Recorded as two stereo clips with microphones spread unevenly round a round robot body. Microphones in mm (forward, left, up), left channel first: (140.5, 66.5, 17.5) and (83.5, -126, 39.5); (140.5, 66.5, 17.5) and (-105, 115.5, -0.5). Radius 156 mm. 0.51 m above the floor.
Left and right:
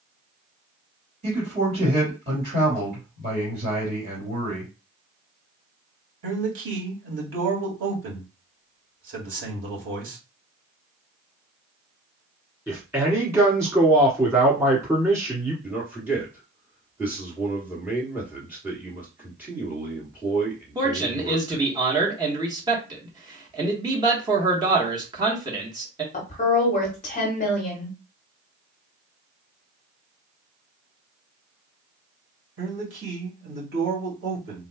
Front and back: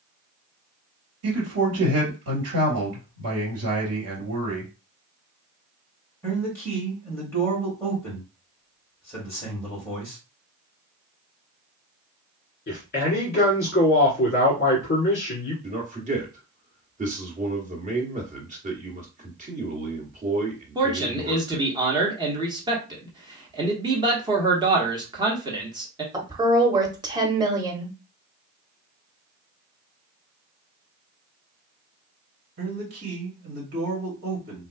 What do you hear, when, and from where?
1.2 s a man speaking: 170° right, 3 m
6.2 s a man speaking: 95° right, 1.9 m
12.7 s a man speaking: 30° right, 1.5 m
15.6 s a man speaking: 170° left, 1.3 m
20.8 s a man speaking: 160° right, 1.0 m
26.1 s a woman speaking: 105° left, 1.0 m
32.6 s a man speaking: 140° right, 2 m